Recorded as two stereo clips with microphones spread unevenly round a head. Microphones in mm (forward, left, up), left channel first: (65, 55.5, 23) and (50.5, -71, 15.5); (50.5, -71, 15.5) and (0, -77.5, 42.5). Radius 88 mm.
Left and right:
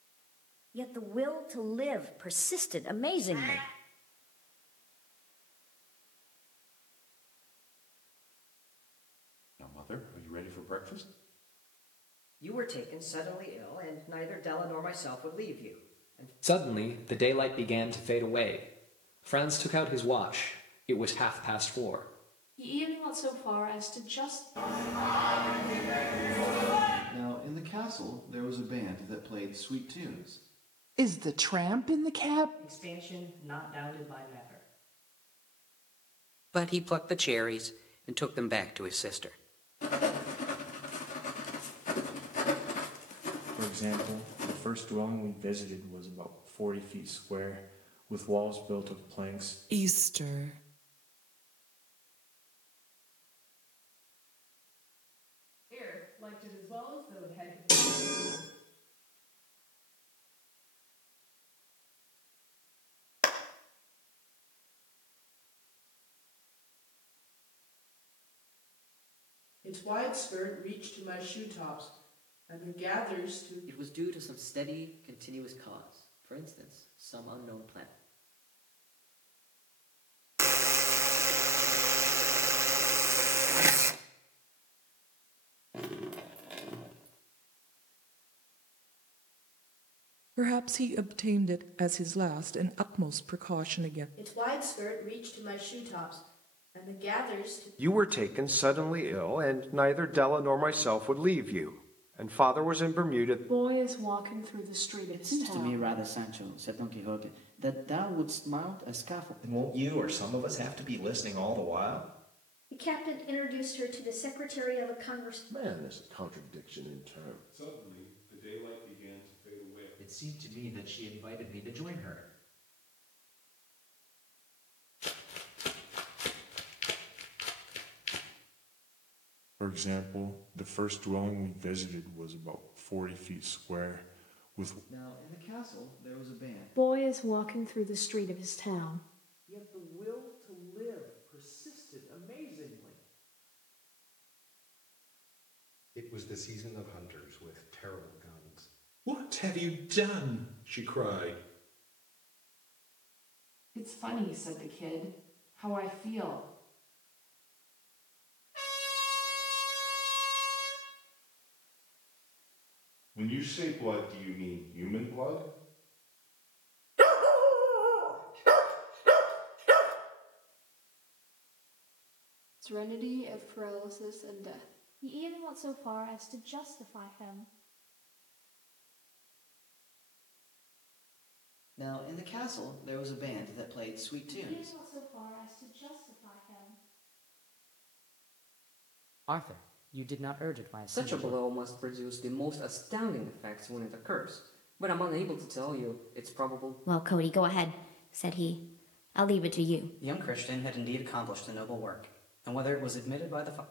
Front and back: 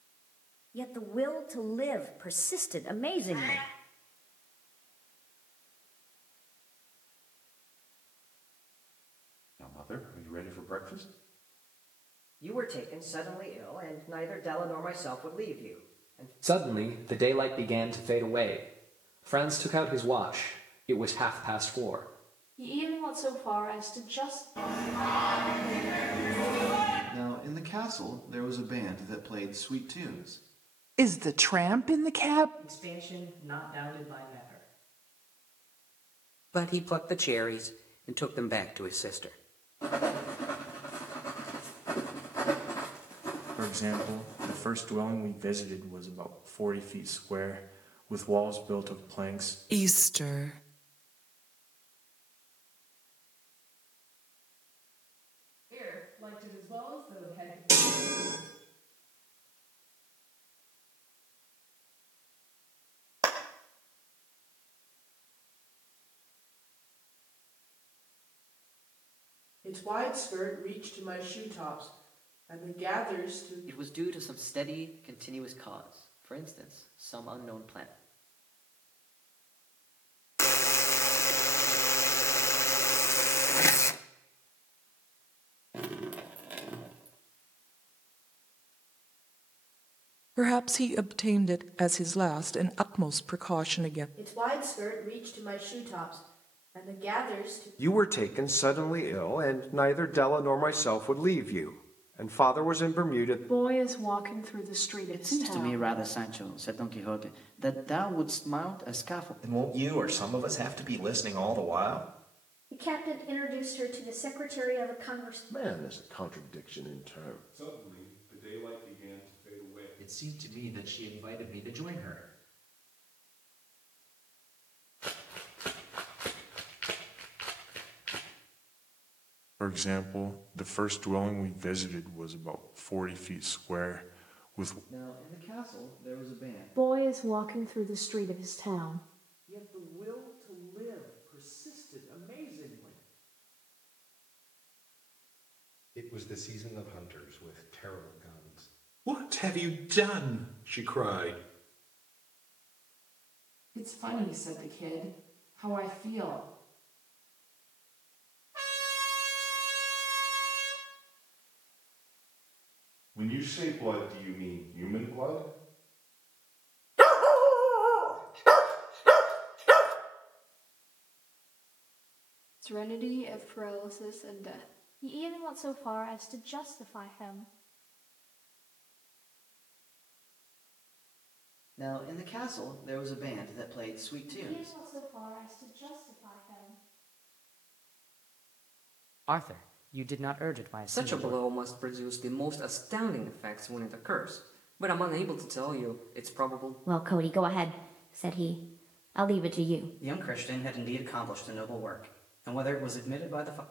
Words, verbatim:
Yet the will to live persisted amazingly. Now, Mother, are you ready for breakfast? You were taken suddenly ill, and neither Della nor myself would leave you. And suddenly, the daylight began to fade away. Franz took out his watch. It was half past four. He even went so far as to just... Now, in the castle, there was a band that played sweet tunes. Is the tramp in the cab? Expansion not bounded by matter. But he plucked the cherries and took them back to his sister. For example, the first dwelling we visited was about forty feet square, with walls built of planks. Easter. Here, liked it as well as though it had... Its wide skirt reached to my shoe tops, and the gathers to... It was due to some steady, continuous cause. For instance, some unknown planet. Perhaps he obtained it as his last and utmost precaution again. Its wide skirt reached to my shoe tops, and the gathers to... You were taken suddenly ill, and neither Della nor myself would leave you. And Father was in Bermuda. The boy is walking through the street. It seems town. to me rather, Sancho, said Don Quixote, that thou wouldst mount a scaffold. And won't you or some of us have to be listening all the while? The captain introduced her to the secretary of a congress... Man, there's a contradiction in terms. Suddenly, the daylight began to fade away. It seemed to me that she invited me to join her. For example, the first dwelling we visited was about forty feet square, with... Now, in the castle, there was a band. Boy is walking through the street of his town. Yet the will to live persisted amazingly. It was the season of hunters with terrible guns. What have you done? She cried. It's funny, said the kid, how I feel. When you say blood, do you mean human blood? Serenity of paralysis and death. He even went so far as to justify him. Now, in the castle, there was a band that played sweet tunes. He even went so far as to justify him. Arthur, you did not urge it by a Such a blow must produce the most astounding effects when it occurs, but I'm unable to tell you its probable... Well, Cody, go ahead, said he. I'll leave it to you. The young Christian had indeed accomplished a noble work, and whether it was admitted by the...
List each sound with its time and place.
0.7 s a woman speaking: 25° right, 2.5 m; by 3.6 s 85° left, 0.6 m
3.3 s a cat meowing: 30° right, 1.4 m
9.6 s a man speaking: 55° left, 2.5 m
12.4 s a man speaking: 85° left, 2.5 m
16.4 s a man speaking: 135° left, 1.2 m
22.6 s a woman speaking: 80° left, 3 m
24.6 s singing: 25° left, 7 m
27.1 s a man speaking: 155° right, 2.5 m
31.0 s a woman speaking: 125° right, 0.6 m
32.6 s a man speaking: 175° left, 6.5 m
36.5 s a man speaking: 10° right, 0.9 m
39.8 s writing: 70° left, 1.7 m
43.6 s a man speaking: 155° right, 1.6 m
49.7 s a woman speaking: 70° right, 0.6 m
55.7 s a woman speaking: 165° left, 7.5 m
57.7 s a chime: 150° left, 1.4 m
63.2 s a clap: 130° left, 1.0 m
69.6 s a woman speaking: 100° left, 8 m
73.7 s a man speaking: 110° right, 1.6 m
80.4 s a buzzer: 25° right, 0.6 m
85.7 s dripping: straight behind, 1.0 m
90.4 s a woman speaking: 90° right, 0.6 m
94.2 s a woman speaking: 105° left, 4.5 m
97.8 s a man speaking: 20° right, 1.2 m
103.5 s a woman speaking: 50° right, 3 m
105.1 s a man speaking: 70° right, 2.0 m
109.4 s a man speaking: 140° right, 2 m
112.7 s a woman speaking: 120° left, 3.5 m
115.5 s a man speaking: 55° right, 1.2 m
117.5 s a man speaking: 90° left, 8.5 m
120.0 s a man speaking: 175° right, 4 m
125.0 s crumpling: 105° left, 1.3 m
129.6 s a man speaking: 80° right, 1.3 m
134.9 s a man speaking: 80° left, 2 m
136.8 s a woman speaking: 130° left, 0.9 m
139.5 s a woman speaking: 165° left, 2.5 m
145.9 s a man speaking: 25° left, 5 m
149.1 s a man speaking: 120° right, 1.8 m
153.8 s a woman speaking: 170° left, 6.5 m
158.5 s a trumpet: 135° left, 5.5 m
163.2 s a man speaking: 130° left, 7.5 m
167.0 s a dog barking: 100° right, 1.9 m
172.6 s a woman speaking: 40° right, 3 m
175.0 s a woman speaking: 60° right, 1.1 m
181.8 s a man speaking: 45° left, 3 m
184.3 s a woman speaking: 130° left, 7.5 m
189.3 s a man speaking: 135° right, 0.7 m
190.9 s a man speaking: 165° right, 1.6 m
196.9 s a woman speaking: 100° left, 0.8 m
200.0 s a man speaking: 30° left, 2.5 m